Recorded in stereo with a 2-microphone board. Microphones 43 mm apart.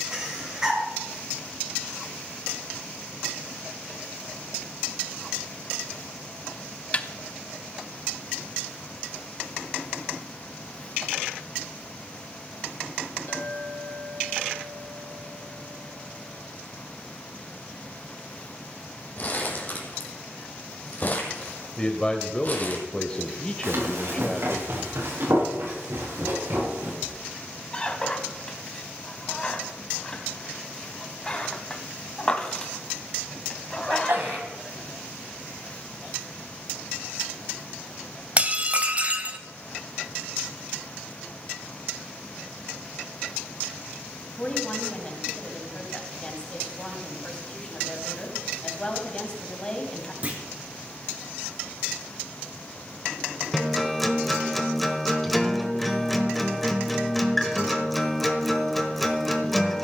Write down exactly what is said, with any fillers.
The advisability of placing each end in the shadow. forty-one women anticipated protest against its wanton persecution of their order, as well as against the delay in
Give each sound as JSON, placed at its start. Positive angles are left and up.
{"t": 0.1, "sound": "breathing", "side_deg": -15, "distance_m": 3.5}
{"t": 6.9, "sound": "a snare drum", "side_deg": 30, "distance_m": 0.7}
{"t": 13.3, "sound": "a clink", "side_deg": 65, "distance_m": 4.0}
{"t": 19.2, "sound": "crumpling", "side_deg": 40, "distance_m": 2.5}
{"t": 21.8, "sound": "a man speaking", "side_deg": 20, "distance_m": 1.0}
{"t": 23.6, "sound": "running footsteps", "side_deg": -75, "distance_m": 5.0}
{"t": 27.0, "sound": "a squeak", "side_deg": 20, "distance_m": 1.3}
{"t": 33.9, "sound": "a sneeze", "side_deg": -55, "distance_m": 3.0}
{"t": 38.4, "sound": "dishes clattering", "side_deg": -35, "distance_m": 1.0}
{"t": 44.4, "sound": "a woman speaking", "side_deg": 25, "distance_m": 2.0}
{"t": 50.2, "sound": "a clunk", "side_deg": -35, "distance_m": 2.0}
{"t": 53.5, "sound": "a guitar", "side_deg": 5, "distance_m": 1.3}